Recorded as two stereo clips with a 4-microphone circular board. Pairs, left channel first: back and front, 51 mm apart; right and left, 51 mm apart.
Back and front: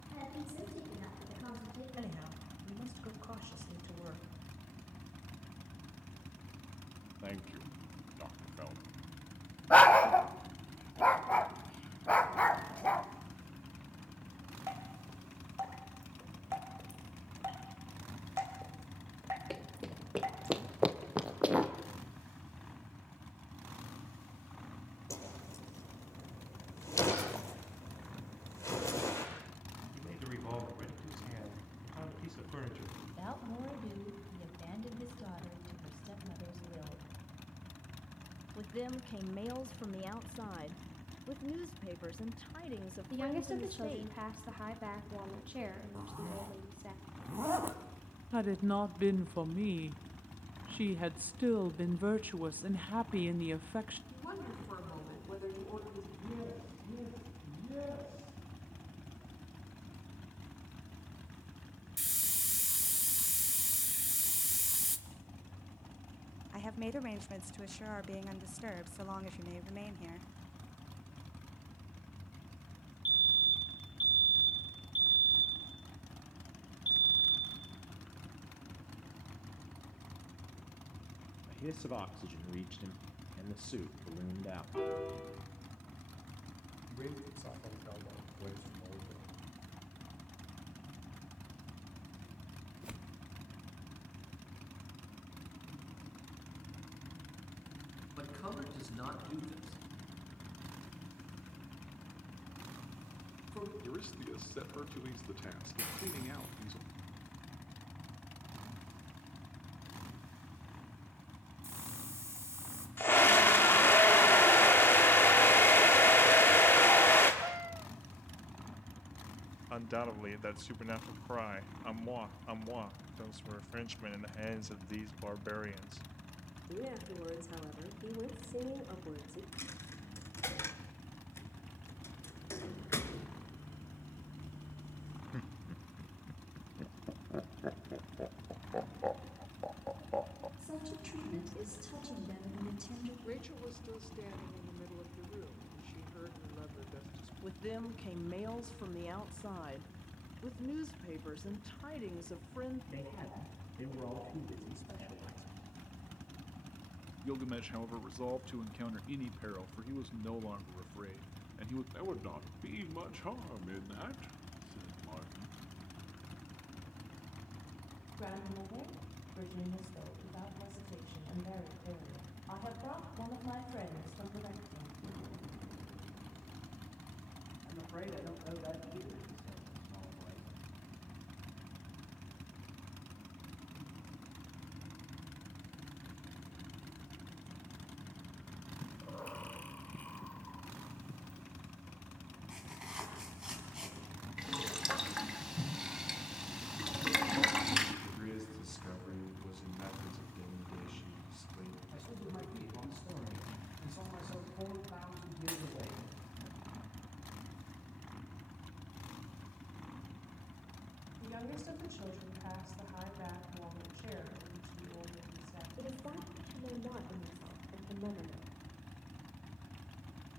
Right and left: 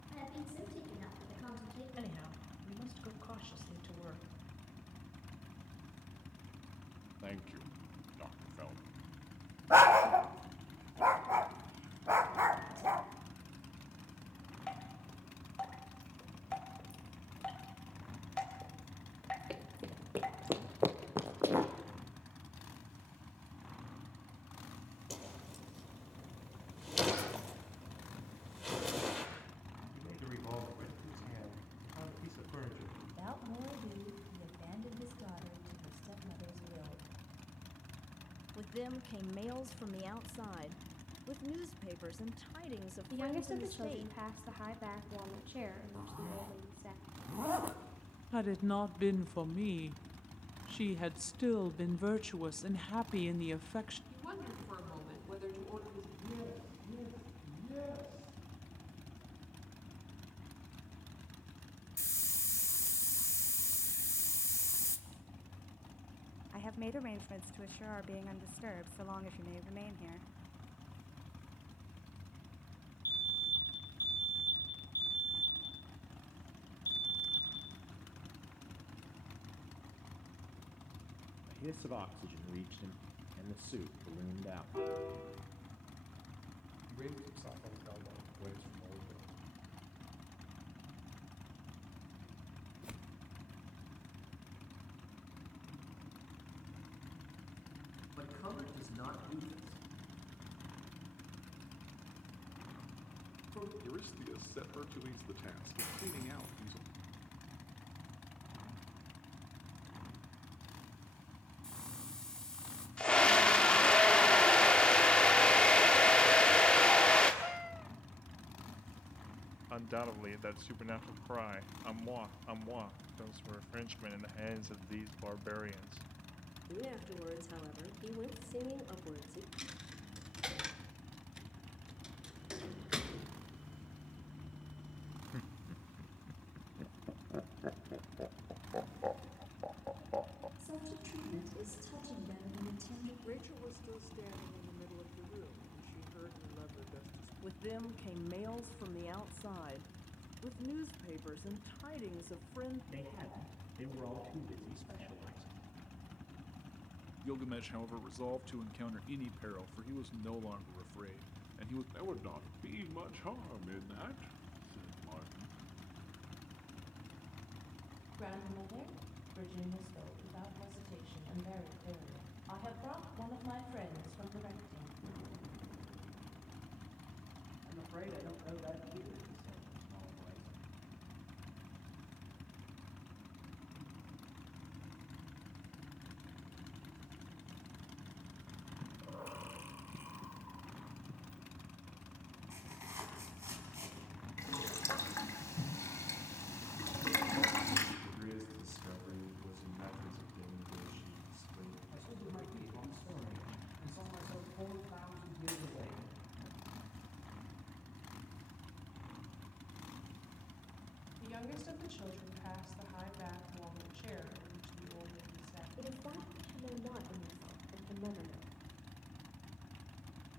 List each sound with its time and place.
0.1 s a woman speaking: 20° right, 10 m; by 1.9 s 10° right, 8 m
2.0 s a woman speaking: 25° right, 3 m
7.2 s a man speaking: 25° left, 1.1 m
9.7 s a dog barking: 115° left, 1.2 m
14.7 s dripping: 20° right, 4 m
19.5 s running footsteps: 95° left, 0.6 m; by 21.7 s 60° left, 1.6 m
25.1 s a whoosh: straight behind, 7.5 m
29.9 s a man speaking: 85° right, 4 m
33.0 s a woman speaking: 110° left, 3.5 m
38.5 s a woman speaking: 170° right, 0.6 m
43.1 s a woman speaking: 50° left, 1.6 m
46.0 s a zipper: 40° left, 1.7 m
48.3 s a woman speaking: 15° right, 0.6 m
54.1 s a woman speaking: 170° left, 5.5 m
56.1 s a man speaking: 25° right, 7 m
62.0 s a hiss: 90° right, 1.6 m
66.5 s a woman speaking: 100° right, 0.7 m
73.0 s a fire alarm: 55° left, 5.5 m
81.5 s a man speaking: 115° left, 0.8 m
84.7 s a piano: 90° left, 6.5 m
86.9 s a man speaking: 140° left, 4 m
92.8 s tearing paper: 45° left, 1.3 m
98.2 s a man speaking: 90° right, 6 m
103.8 s a man speaking: 125° right, 1.9 m
105.8 s cutlery clinking: 55° right, 8 m
111.6 s a hiss: 15° right, 2.5 m
113.0 s a scream: 155° right, 1.3 m
117.4 s a cat meowing: 10° left, 0.8 m
119.7 s a man speaking: 75° left, 0.6 m
126.7 s a woman speaking: 5° left, 2.0 m
129.5 s a dropped coin: 165° left, 1.0 m
135.3 s laughter: 115° left, 0.6 m
140.6 s a woman speaking: 70° left, 10 m
143.2 s a woman speaking: 110° right, 2 m
147.4 s a woman speaking: 115° right, 1.0 m
152.9 s a man speaking: 150° left, 8.5 m
157.2 s a man speaking: 10° right, 0.5 m
161.9 s a man speaking: 55° left, 1.2 m
168.2 s a woman speaking: 175° left, 3.5 m
175.0 s an explosion: 85° right, 9.5 m
177.6 s a man speaking: 125° left, 5.5 m
188.8 s breathing: 120° left, 1.9 m
192.5 s tearing paper: 75° left, 5.5 m
194.4 s boiling: 80° right, 1.9 m
198.0 s a man speaking: 95° left, 5.5 m
201.9 s a man speaking: 105° right, 4.5 m
205.5 s breaking glass: 55° left, 3 m
211.2 s a woman speaking: 10° right, 4.5 m
215.8 s a woman speaking: 30° left, 3 m